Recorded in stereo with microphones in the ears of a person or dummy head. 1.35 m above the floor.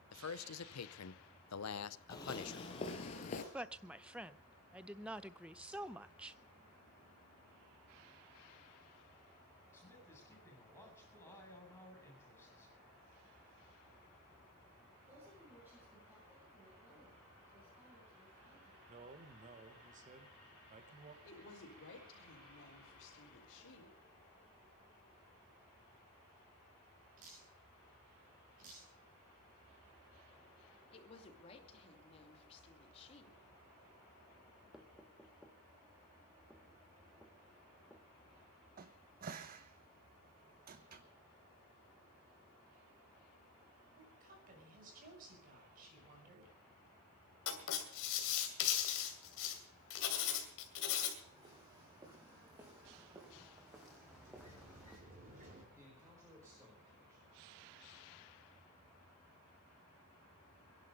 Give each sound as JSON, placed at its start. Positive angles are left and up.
{"t": 0.1, "sound": "a man speaking", "side_deg": 80, "distance_m": 0.8}
{"t": 2.1, "sound": "footsteps", "side_deg": 20, "distance_m": 2.5}
{"t": 3.5, "sound": "a woman speaking", "side_deg": -5, "distance_m": 0.7}
{"t": 9.7, "sound": "a man speaking", "side_deg": 15, "distance_m": 8.0}
{"t": 15.1, "sound": "a woman speaking", "side_deg": -10, "distance_m": 8.5}
{"t": 18.9, "sound": "a man speaking", "side_deg": -40, "distance_m": 1.7}
{"t": 21.2, "sound": "a woman speaking", "side_deg": 75, "distance_m": 4.0}
{"t": 27.2, "sound": "dripping", "side_deg": -45, "distance_m": 7.5}
{"t": 30.9, "sound": "a woman speaking", "side_deg": 30, "distance_m": 2.5}
{"t": 34.7, "sound": "knocking", "side_deg": -5, "distance_m": 1.6}
{"t": 38.8, "sound": "a cupboard door", "side_deg": -45, "distance_m": 0.9}
{"t": 44.0, "sound": "a woman speaking", "side_deg": -45, "distance_m": 6.0}
{"t": 47.5, "sound": "writing", "side_deg": 70, "distance_m": 2.5}
{"t": 51.2, "sound": "footsteps", "side_deg": -25, "distance_m": 5.5}
{"t": 54.0, "sound": "a sliding door", "side_deg": -45, "distance_m": 4.5}
{"t": 55.7, "sound": "a man speaking", "side_deg": -15, "distance_m": 6.0}